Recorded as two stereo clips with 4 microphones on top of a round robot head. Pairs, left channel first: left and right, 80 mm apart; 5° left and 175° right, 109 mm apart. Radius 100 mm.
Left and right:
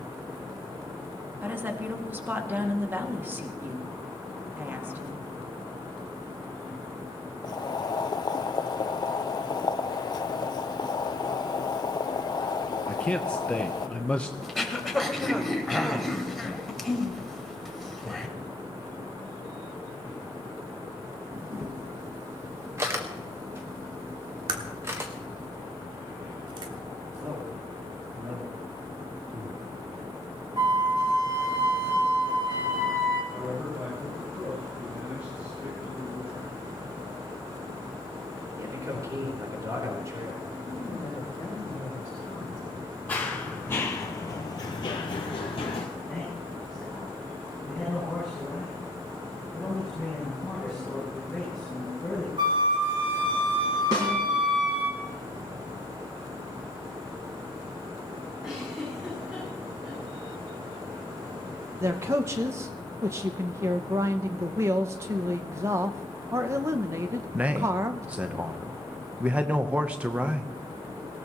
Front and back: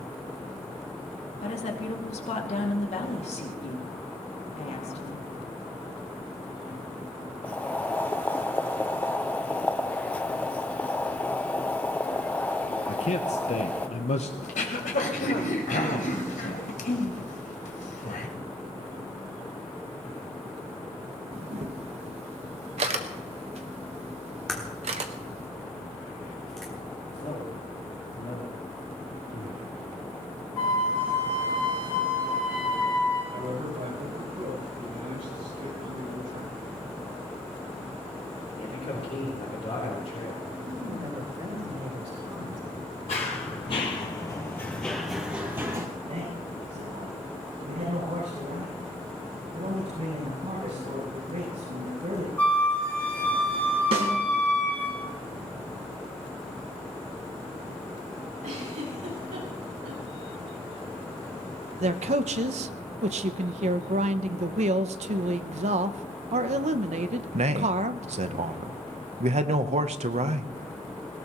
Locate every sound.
1.4 s a woman speaking: 25° right, 2.5 m
7.4 s boiling: 80° left, 0.9 m
12.9 s a man speaking: 15° left, 0.9 m
14.4 s throat clearing: straight ahead, 1.8 m
21.3 s a camera shutter: 150° right, 1.4 m
24.5 s a crack: 85° right, 1.1 m
27.1 s a man speaking: 35° right, 3.5 m
30.6 s a flute: 50° right, 5.5 m
33.3 s a man speaking: 160° right, 8.5 m
38.6 s a man speaking: 40° right, 4 m
40.7 s a man speaking: 140° left, 4 m
43.1 s running footsteps: 20° left, 2 m; by 45.9 s 125° left, 1.9 m
46.0 s a man speaking: straight behind, 7.5 m
52.4 s a flute: 75° right, 3 m
53.9 s a snare drum: 150° left, 3 m
58.4 s a giggle: 175° right, 8.5 m
61.8 s a man speaking: 150° right, 0.8 m
67.3 s a man speaking: 165° right, 0.9 m